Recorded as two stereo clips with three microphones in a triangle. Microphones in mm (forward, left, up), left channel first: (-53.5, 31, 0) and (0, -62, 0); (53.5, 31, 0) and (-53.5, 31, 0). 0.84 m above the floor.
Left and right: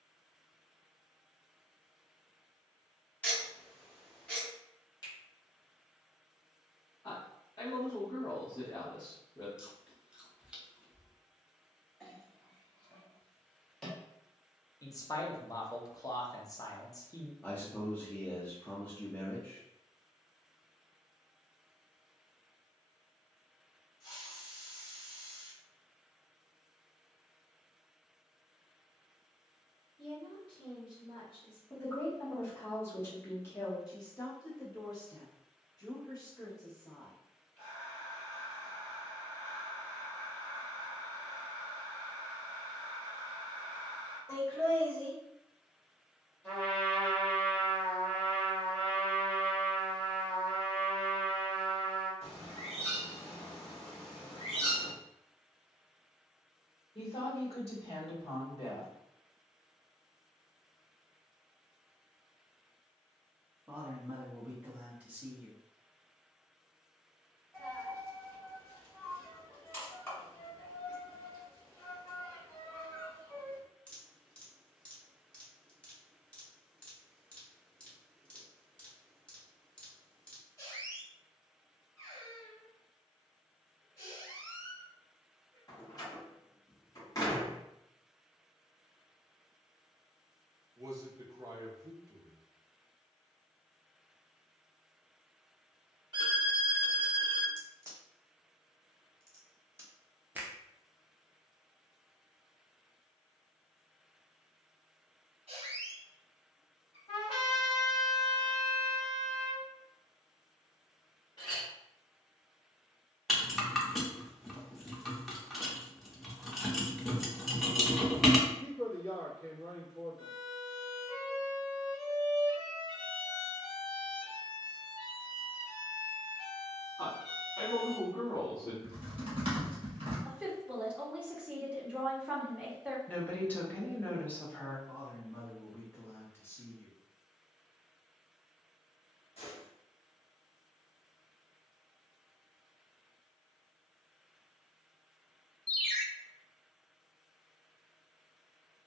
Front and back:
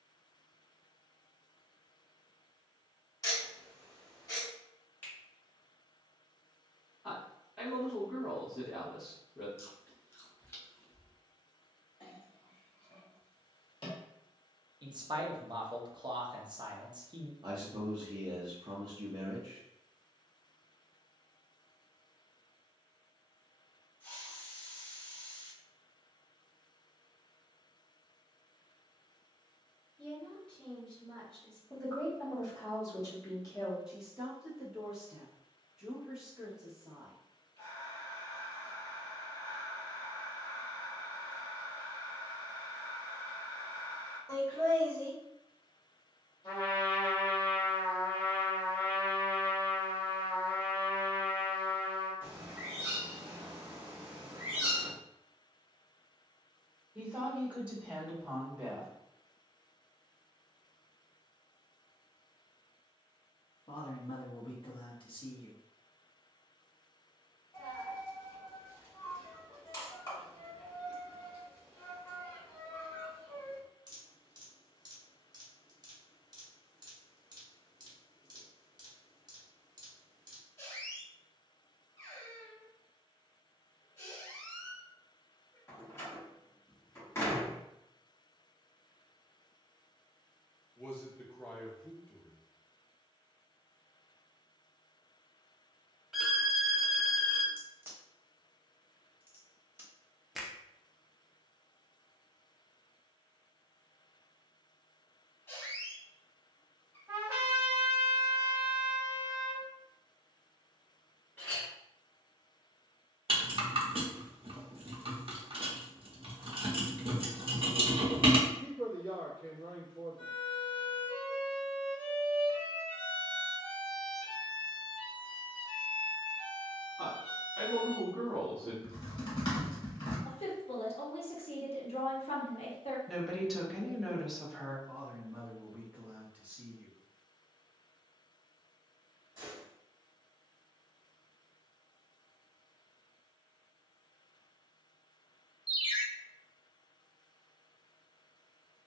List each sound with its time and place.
3.2 s ticking: 45° left, 1.1 m
5.0 s a finger snap: 70° left, 1.2 m
7.0 s a man speaking: 95° left, 1.1 m
9.6 s chewing: 5° left, 0.7 m
12.0 s a clink: 35° left, 0.8 m
14.8 s a man speaking: 160° left, 0.6 m
17.4 s a man speaking: 175° right, 0.5 m
24.0 s a hiss: 70° left, 1.5 m
30.0 s a woman speaking: 80° left, 1.4 m
31.7 s a woman speaking: 55° left, 1.3 m
33.9 s a woman speaking: 100° left, 1.2 m
37.6 s breathing: 60° left, 1.7 m
44.3 s laughter: 55° left, 1.4 m
46.4 s a trumpet: 45° left, 1.3 m
52.2 s a bird: 110° left, 1.1 m
57.0 s a woman speaking: 105° left, 1.4 m
63.7 s a man speaking: 15° left, 0.7 m
67.5 s a dropped coin: 55° left, 1.5 m
73.9 s dripping: 165° right, 0.8 m
80.6 s a squeak: 60° left, 1.4 m
85.7 s a door slam: 65° left, 1.0 m
90.8 s a man speaking: 55° right, 0.7 m
96.1 s a violin: 95° right, 0.7 m
97.6 s a crack: 120° right, 0.8 m
100.3 s a finger snap: 100° right, 0.5 m
105.5 s a squeak: 65° right, 0.8 m
107.1 s a trumpet: 110° left, 1.7 m
111.4 s a clink: 70° left, 1.3 m
113.3 s a rattle: 150° right, 0.6 m
118.5 s a man speaking: 65° left, 1.2 m
120.2 s a violin: 25° left, 1.1 m
127.0 s a man speaking: 70° left, 1.7 m
128.8 s typing on a keyboard: 40° right, 1.3 m
130.2 s a woman speaking: 15° left, 0.9 m
133.1 s a woman speaking: 95° left, 0.6 m
134.9 s a man speaking: 130° left, 0.7 m
139.4 s a gunshot: 130° left, 1.1 m
145.7 s a ringtone: 40° left, 0.6 m